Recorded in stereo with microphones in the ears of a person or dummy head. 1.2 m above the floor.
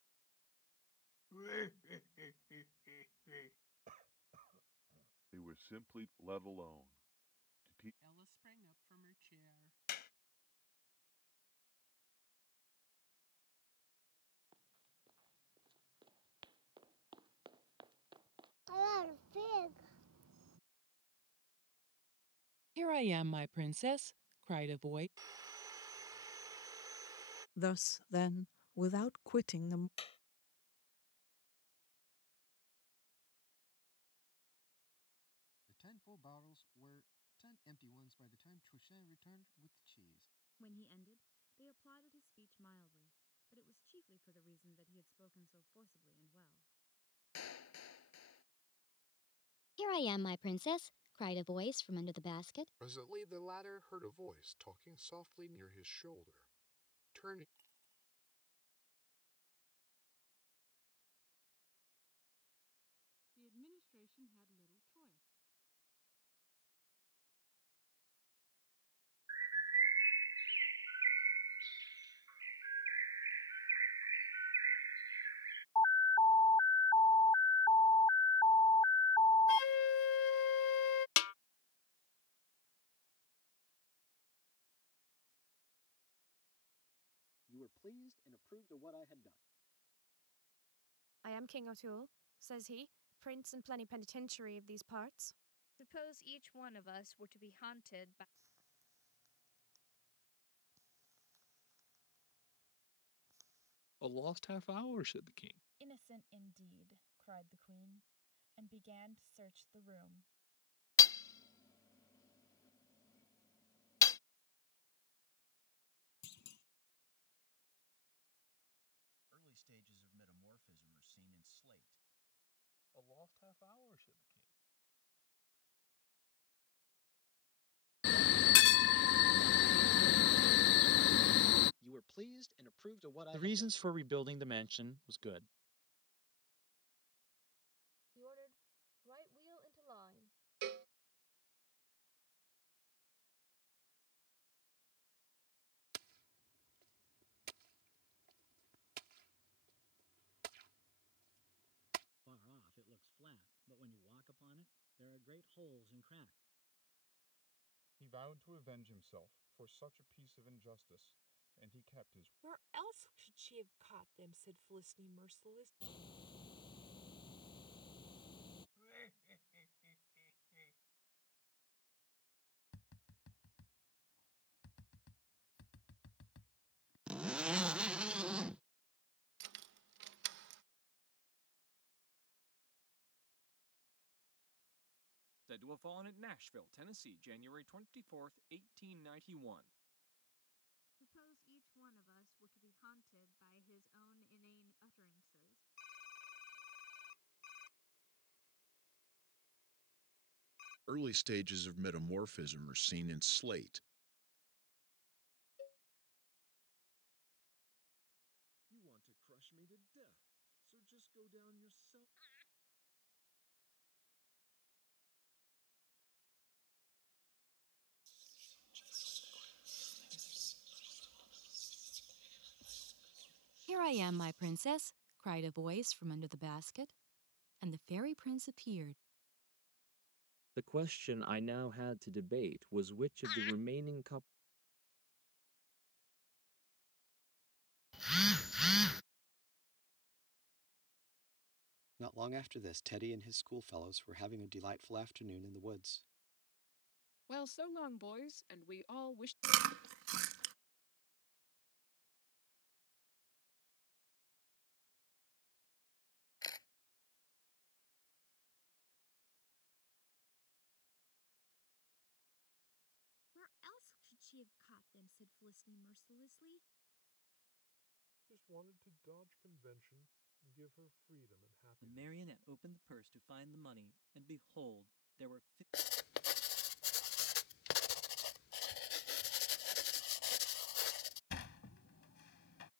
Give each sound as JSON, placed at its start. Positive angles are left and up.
{"t": 1.3, "sound": "laughter", "side_deg": 20}
{"t": 3.9, "sound": "a cough", "side_deg": -35}
{"t": 5.3, "sound": "a man speaking", "side_deg": -10}
{"t": 8.0, "sound": "a woman speaking", "side_deg": -50}
{"t": 9.9, "sound": "a clap", "side_deg": 50}
{"t": 14.5, "sound": "running footsteps", "side_deg": -25}
{"t": 18.7, "sound": "a child speaking", "side_deg": -85}
{"t": 22.8, "sound": "a woman speaking", "side_deg": -40}
{"t": 25.2, "sound": "sawing", "side_deg": -10}
{"t": 27.6, "sound": "a woman speaking", "side_deg": 55}
{"t": 30.0, "sound": "a clap", "side_deg": 30}
{"t": 35.7, "sound": "a man speaking", "side_deg": 25}
{"t": 40.6, "sound": "a woman speaking", "side_deg": 15}
{"t": 47.4, "sound": "a clap", "side_deg": 80}
{"t": 49.8, "sound": "a woman speaking", "side_deg": 25}
{"t": 52.8, "sound": "a man speaking", "side_deg": -5}
{"t": 57.5, "sound": "a dropped coin", "side_deg": -15}
{"t": 63.4, "sound": "a woman speaking", "side_deg": 0}
{"t": 69.3, "sound": "a bird", "side_deg": -15}
{"t": 75.8, "sound": "an alarm", "side_deg": 15}
{"t": 79.5, "sound": "a flute", "side_deg": 70}
{"t": 81.2, "sound": "a snare drum", "side_deg": 80}
{"t": 87.5, "sound": "a man speaking", "side_deg": 15}
{"t": 91.2, "sound": "a woman speaking", "side_deg": -75}
{"t": 95.8, "sound": "a woman speaking", "side_deg": 45}
{"t": 98.3, "sound": "frying", "side_deg": -15}
{"t": 104.0, "sound": "a man speaking", "side_deg": 65}
{"t": 105.8, "sound": "a woman speaking", "side_deg": -35}
{"t": 111.0, "sound": "hammering", "side_deg": 20}
{"t": 116.2, "sound": "a clunk", "side_deg": 60}
{"t": 119.3, "sound": "a man speaking", "side_deg": -60}
{"t": 122.9, "sound": "a man speaking", "side_deg": 20}
{"t": 128.0, "sound": "a bell", "side_deg": 55}
{"t": 131.8, "sound": "a man speaking", "side_deg": 0}
{"t": 133.3, "sound": "a man speaking", "side_deg": -25}
{"t": 138.2, "sound": "a woman speaking", "side_deg": -20}
{"t": 140.6, "sound": "a cowbell", "side_deg": -40}
{"t": 145.9, "sound": "hammering", "side_deg": -55}
{"t": 152.3, "sound": "a man speaking", "side_deg": -30}
{"t": 158.0, "sound": "a man speaking", "side_deg": -30}
{"t": 162.4, "sound": "a woman speaking", "side_deg": -35}
{"t": 165.8, "sound": "a hiss", "side_deg": 25}
{"t": 168.8, "sound": "laughter", "side_deg": 15}
{"t": 172.7, "sound": "tapping", "side_deg": 65}
{"t": 177.1, "sound": "a zipper", "side_deg": -5}
{"t": 179.4, "sound": "keys jangling", "side_deg": -65}
{"t": 185.5, "sound": "a man speaking", "side_deg": -65}
{"t": 191.0, "sound": "a woman speaking", "side_deg": 60}
{"t": 195.8, "sound": "typing on a keyboard", "side_deg": 60}
{"t": 200.9, "sound": "a man speaking", "side_deg": -50}
{"t": 205.6, "sound": "a cowbell", "side_deg": 40}
{"t": 208.7, "sound": "a man speaking", "side_deg": -35}
{"t": 212.2, "sound": "laughter", "side_deg": 10}
{"t": 218.1, "sound": "whispering", "side_deg": -80}
{"t": 223.7, "sound": "a woman speaking", "side_deg": -90}
{"t": 230.6, "sound": "a man speaking", "side_deg": -45}
{"t": 233.2, "sound": "laughter", "side_deg": 55}
{"t": 237.9, "sound": "a phone buzzing", "side_deg": 0}
{"t": 242.0, "sound": "a man speaking", "side_deg": -40}
{"t": 247.3, "sound": "a woman speaking", "side_deg": 60}
{"t": 249.4, "sound": "chewing", "side_deg": -70}
{"t": 256.4, "sound": "a camera shutter", "side_deg": 20}
{"t": 263.4, "sound": "a woman speaking", "side_deg": 55}
{"t": 268.3, "sound": "a man speaking", "side_deg": -45}
{"t": 271.8, "sound": "a man speaking", "side_deg": -80}
{"t": 275.7, "sound": "writing", "side_deg": 55}
{"t": 281.3, "sound": "a sliding door", "side_deg": 55}